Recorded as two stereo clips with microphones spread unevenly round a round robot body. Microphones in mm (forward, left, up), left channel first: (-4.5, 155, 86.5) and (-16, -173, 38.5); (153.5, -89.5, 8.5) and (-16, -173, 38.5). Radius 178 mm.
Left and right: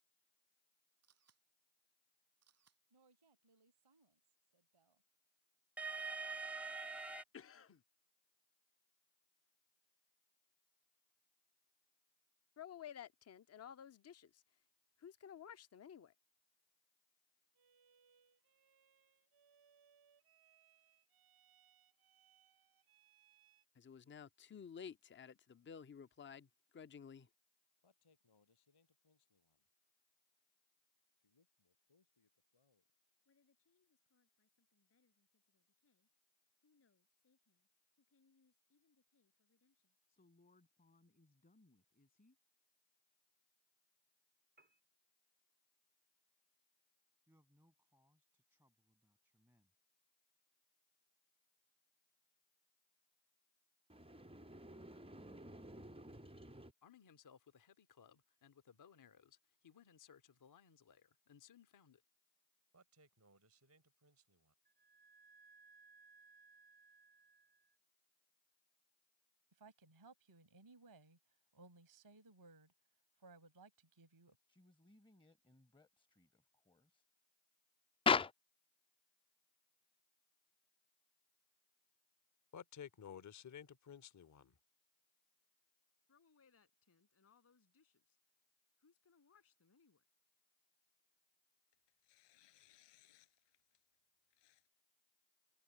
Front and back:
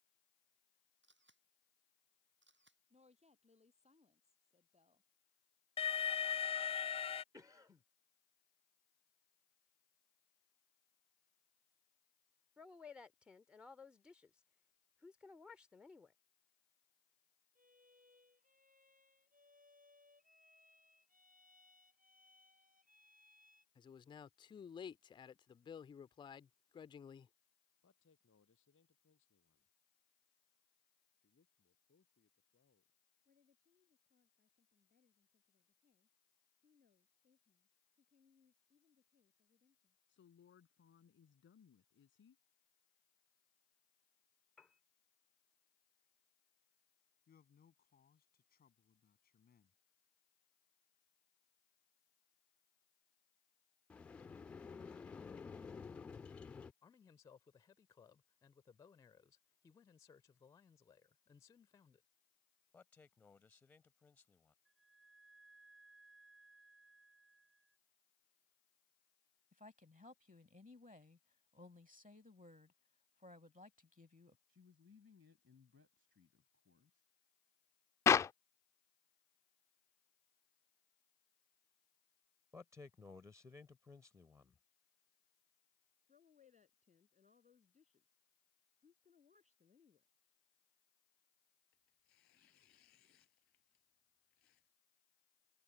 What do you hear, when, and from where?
1.0 s a camera shutter: 135° right
2.9 s a woman speaking: 100° right
5.8 s an alarm: 15° right
7.3 s a cough: 125° left
12.6 s a woman speaking: 110° left
17.6 s a violin: 110° right
23.8 s a man speaking: 45° left
27.8 s a man speaking: 70° left
31.2 s a man speaking: 75° left
33.2 s a woman speaking: 140° left
40.1 s a woman speaking: 20° left
44.6 s a piano: 50° right
47.3 s a man speaking: 10° right
53.9 s a sliding door: 40° right
56.8 s a man speaking: 90° left
62.7 s a man speaking: 50° right
64.7 s a flute: 155° right
69.5 s a woman speaking: 105° right
74.5 s a man speaking: 165° left
78.1 s a clap: 15° left
82.5 s a man speaking: 125° left
86.1 s a woman speaking: 135° left
91.7 s tearing paper: 85° left